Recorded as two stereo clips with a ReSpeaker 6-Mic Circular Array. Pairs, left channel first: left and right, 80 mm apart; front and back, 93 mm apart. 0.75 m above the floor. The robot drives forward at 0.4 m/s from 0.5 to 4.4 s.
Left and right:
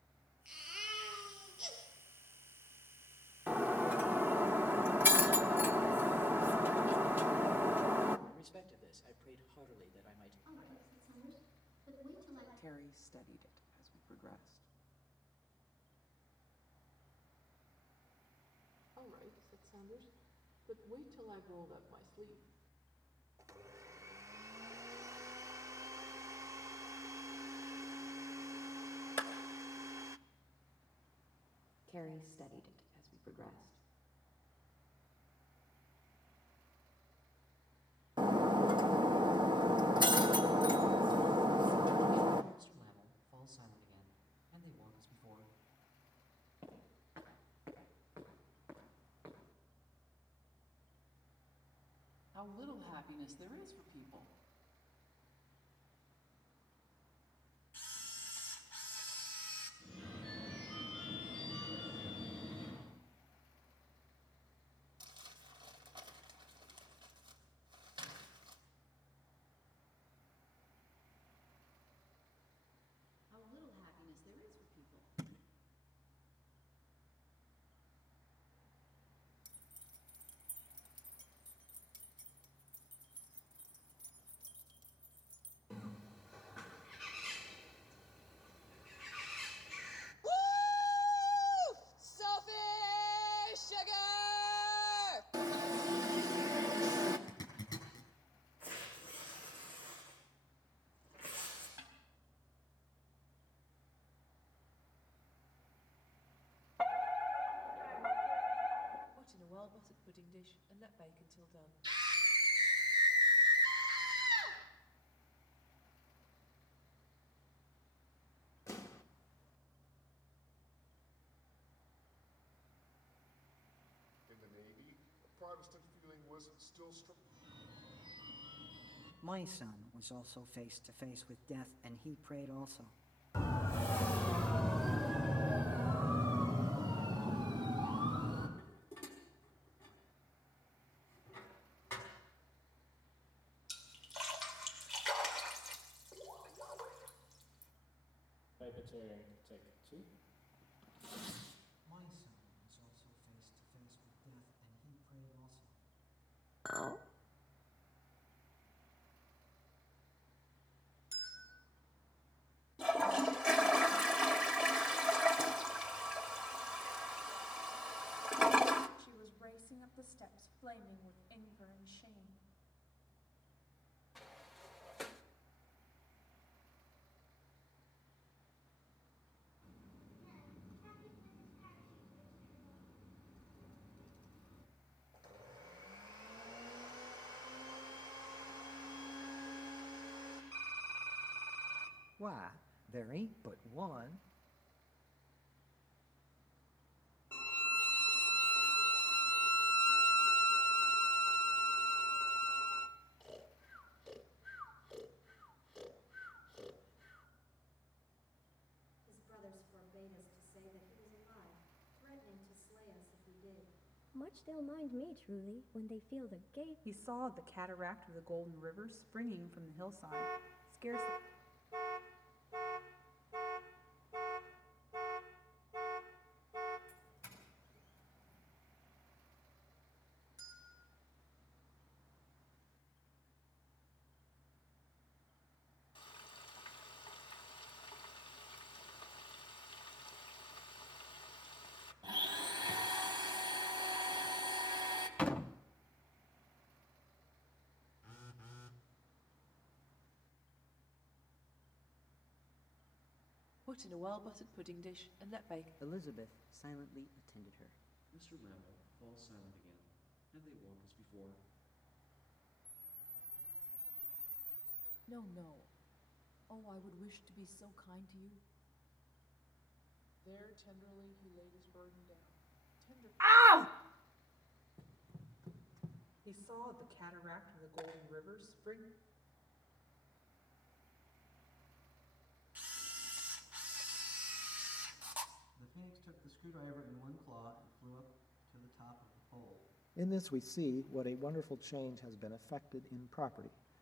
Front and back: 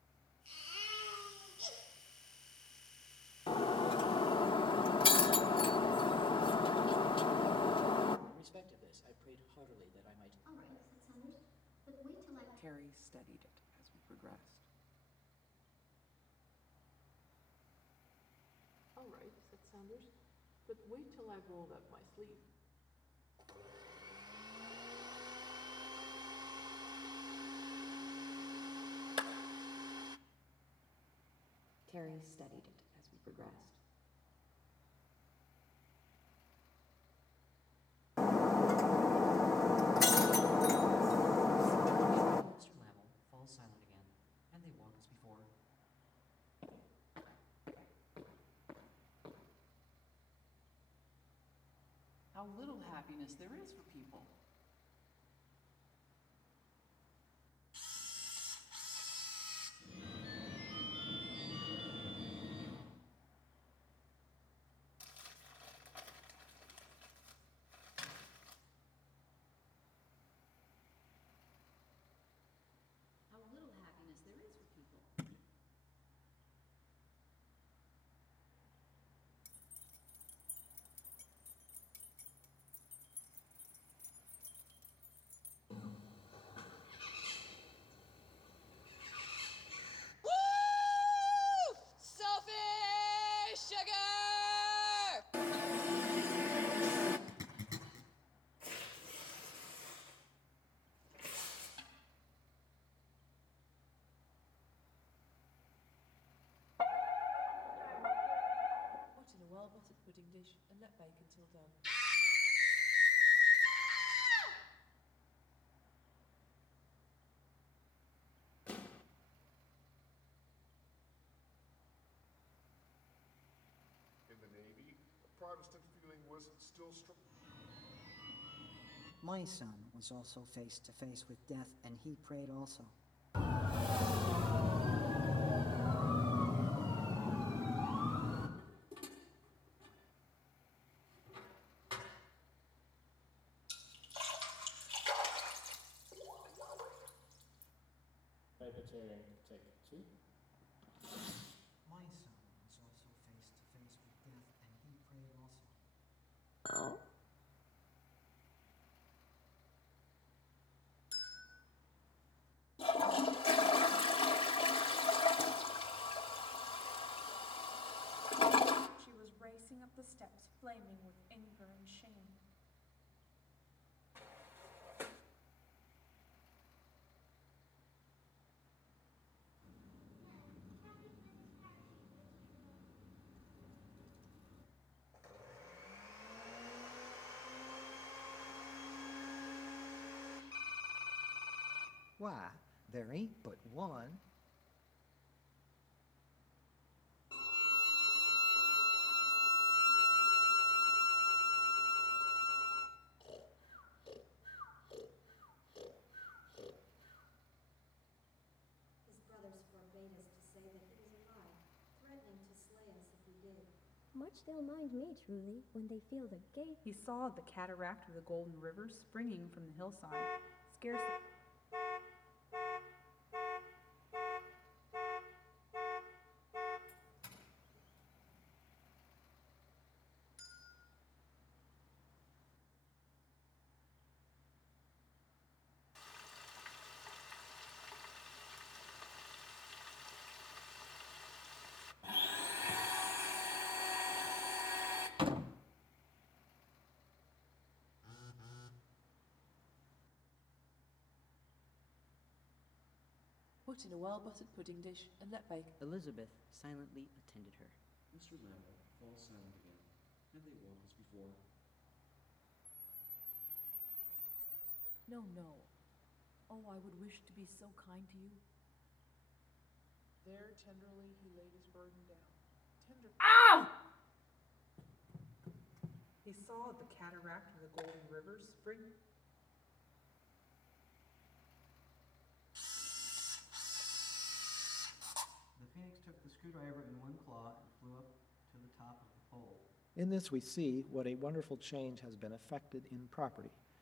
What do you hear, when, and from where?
0.5 s a baby crying: 170° right, 5 m
3.5 s breaking glass: 15° right, 1.3 m; by 8.2 s 25° right, 0.9 m
8.3 s a man speaking: 175° left, 3 m
10.4 s a woman speaking: 120° right, 7 m
12.6 s a woman speaking: 120° left, 1.2 m
19.0 s a woman speaking: 110° right, 2 m
23.4 s a blender: 140° right, 0.5 m
29.2 s a clap: 150° left, 2.5 m
31.9 s a woman speaking: 155° left, 2.0 m
38.2 s breaking glass: 90° right, 1.7 m
42.5 s a man speaking: 120° right, 5 m
46.6 s footsteps: 145° right, 8 m; by 49.4 s 155° right, 7 m
52.3 s a woman speaking: 125° right, 4 m
57.7 s a camera shutter: 155° left, 3 m
59.8 s a phone ringing: 170° left, 6 m
65.0 s crumpling: 110° right, 3 m
68.0 s a snare drum: 115° right, 5.5 m
73.3 s a woman speaking: 140° right, 9.5 m
75.2 s a thud: 120° right, 0.7 m
79.5 s keys jangling: 65° right, 1.1 m
85.7 s a bird: straight ahead, 1.5 m
90.2 s a shout: 85° left, 0.5 m
95.3 s an alarm: 115° right, 1.7 m
97.3 s a zipper: 130° left, 4 m
98.6 s tearing paper: 155° right, 9.5 m
101.8 s a snare drum: 145° right, 4 m
106.8 s a fire alarm: straight behind, 2.5 m
109.2 s a woman speaking: 170° left, 2.5 m
111.8 s a scream: 95° right, 2 m
118.7 s an explosion: 65° left, 1.2 m
124.3 s a man speaking: 115° right, 3 m
127.2 s a phone ringing: 115° right, 3.5 m
129.2 s a man speaking: 150° right, 0.9 m
133.3 s a siren: 140° left, 3 m; by 138.5 s 115° right, 4.5 m
138.6 s dishes clattering: 150° left, 4.5 m
143.7 s a splash: 175° right, 3 m
148.6 s tearing paper: 175° left, 7 m
151.8 s a man speaking: 115° right, 5.5 m
156.7 s a clink: straight ahead, 0.6 m
161.1 s a bell: 150° right, 5.5 m
162.8 s a toilet flushing: 10° right, 1.2 m
169.0 s a woman speaking: 115° left, 2.0 m
174.2 s a sliding door: 175° right, 0.9 m
179.6 s a child speaking: 165° left, 5.5 m
185.1 s a blender: 120° right, 8 m
190.5 s typing on a keyboard: 150° left, 2 m
192.2 s a man speaking: 100° right, 0.6 m
197.3 s a violin: 25° left, 0.9 m
203.2 s snoring: straight ahead, 1.8 m
209.1 s a woman speaking: 155° left, 10 m
214.1 s a woman speaking: 25° left, 0.6 m
216.8 s a woman speaking: 55° right, 1.2 m
220.1 s an alarm: 130° right, 3 m
226.9 s a doorbell: 150° left, 7.5 m
230.4 s a bell: 135° right, 7 m
235.9 s frying: 90° left, 1.3 m
242.0 s a blender: 120° right, 2 m
245.2 s a door slam: 165° left, 0.8 m
248.0 s a phone buzzing: 25° left, 1.2 m
253.7 s a woman speaking: 165° right, 1.3 m
255.8 s a man speaking: 95° left, 0.6 m
258.1 s a man speaking: 165° left, 7.5 m
262.6 s a camera shutter: 125° right, 5.5 m
265.1 s a woman speaking: 110° left, 1.0 m
270.2 s a woman speaking: 125° left, 2 m
273.2 s a shout: 60° right, 0.5 m
274.8 s running footsteps: 140° right, 4 m; by 276.0 s 130° right, 3 m
276.2 s a woman speaking: 125° right, 3 m
277.8 s tapping: 145° right, 6 m
282.6 s a camera shutter: 155° right, 1.3 m
285.6 s a man speaking: 110° right, 5 m
290.0 s a man speaking: 90° left, 0.6 m